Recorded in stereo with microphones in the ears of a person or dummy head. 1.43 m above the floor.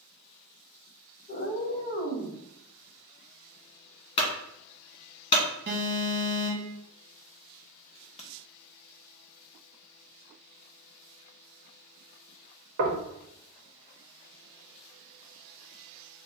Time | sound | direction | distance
1.3 | a cat meowing | 25° left (ahead or behind) | 0.9 m
4.2 | a clunk | 35° left (ahead or behind) | 1.4 m
5.7 | an alarm | 35° right (ahead or behind) | 1.3 m
8.0 | a crack | 25° left (ahead or behind) | 0.7 m
12.8 | knocking | 50° right (ahead or behind) | 0.9 m